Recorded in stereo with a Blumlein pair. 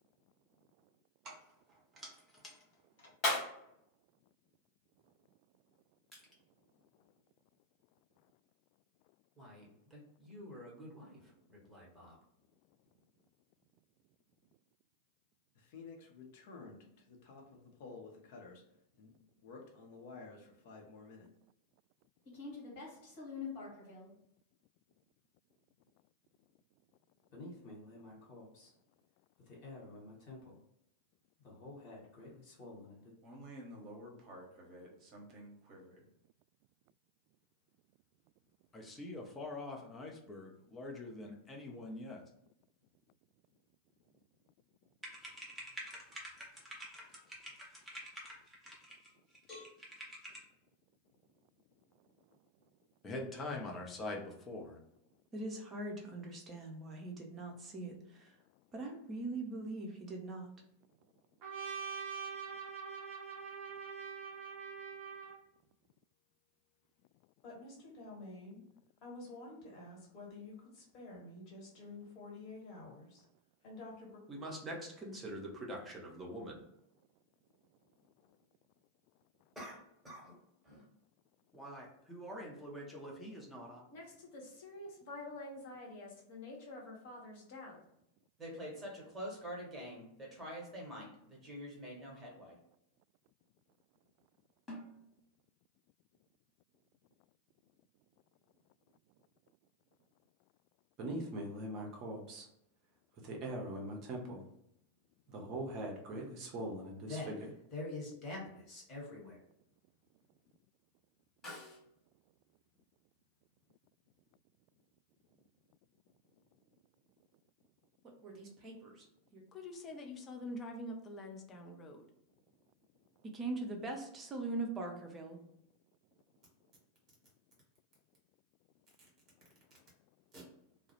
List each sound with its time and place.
1.2 s keys jangling: 30° right, 1.1 m; by 3.1 s 65° left, 0.7 m
3.2 s breaking glass: 30° left, 1.3 m
6.1 s crushing: straight ahead, 0.8 m
9.3 s a man speaking: 10° right, 1.0 m
15.6 s a man speaking: 50° left, 0.7 m
22.2 s a woman speaking: 45° left, 1.2 m
27.3 s a man speaking: 45° left, 1.3 m
33.2 s a man speaking: 35° right, 0.9 m
38.7 s a man speaking: 15° left, 0.6 m
45.0 s typing on a keyboard: 5° right, 0.7 m
49.5 s a cowbell: 30° left, 1.2 m
53.0 s a man speaking: 20° left, 0.6 m
55.3 s a woman speaking: 25° right, 0.6 m
61.4 s a trumpet: 45° right, 0.6 m
67.4 s a woman speaking: 40° left, 1.3 m
74.3 s a man speaking: 20° right, 0.7 m
79.5 s a cough: 10° right, 1.0 m
81.5 s a man speaking: 5° left, 0.8 m
83.9 s a woman speaking: 50° left, 0.9 m
88.4 s a woman speaking: 15° right, 1.0 m
94.7 s a snare drum: 10° left, 1.1 m
101.0 s a man speaking: 35° right, 0.6 m
107.1 s a man speaking: 30° left, 1.3 m
111.4 s a snare drum: 25° left, 1.2 m
118.0 s a woman speaking: 30° right, 0.7 m
119.5 s a woman speaking: 20° left, 0.5 m
123.2 s a woman speaking: 20° right, 0.5 m
126.4 s tearing paper: 30° right, 1.1 m